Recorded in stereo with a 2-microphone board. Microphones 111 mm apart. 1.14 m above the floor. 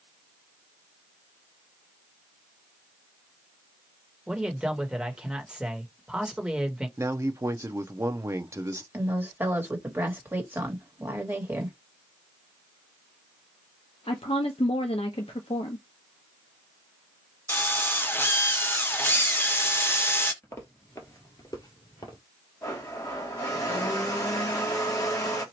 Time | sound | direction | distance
4.3 | a man speaking | 10° right (ahead or behind) | 1.4 m
7.0 | a man speaking | 30° right (ahead or behind) | 0.7 m
8.9 | a woman speaking | 20° right (ahead or behind) | 1.5 m
14.1 | a woman speaking | 65° left (ahead or behind) | 0.7 m
17.5 | a drill | 20° left (ahead or behind) | 0.6 m
20.4 | footsteps | 25° left (ahead or behind) | 1.5 m
22.6 | a blender | 30° left (ahead or behind) | 1.4 m